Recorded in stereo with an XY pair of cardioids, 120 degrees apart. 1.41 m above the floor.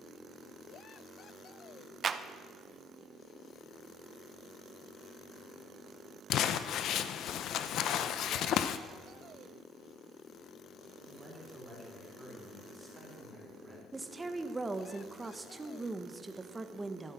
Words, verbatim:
Miss Terry rose and crossed two rooms to the front window.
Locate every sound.
2.0 s a clap: 40° right, 0.7 m
6.3 s crumpling: 65° left, 0.7 m
11.0 s a man speaking: 5° right, 4 m
13.9 s a woman speaking: 20° right, 1.1 m